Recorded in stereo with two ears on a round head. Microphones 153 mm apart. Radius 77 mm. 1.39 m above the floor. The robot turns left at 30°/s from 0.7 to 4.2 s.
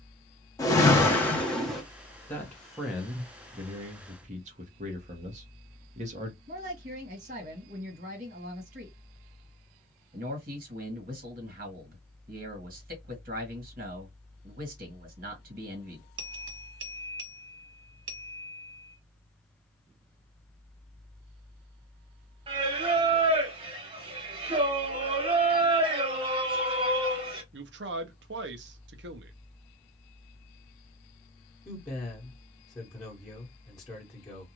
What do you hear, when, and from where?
0.6 s a whoosh: 35° left, 0.9 m; by 1.8 s straight ahead, 0.9 m
2.3 s a man speaking: 15° left, 0.9 m; by 6.4 s 45° right, 0.9 m
6.5 s a woman speaking: 55° right (ahead or behind), 1.7 m
10.1 s a man speaking: 55° right (ahead or behind), 1.6 m
16.2 s a bell: 80° right, 1.3 m
22.5 s singing: 35° right (ahead or behind), 1.4 m
27.5 s a man speaking: 70° right (ahead or behind), 0.7 m
31.6 s a man speaking: 15° left (ahead or behind), 1.2 m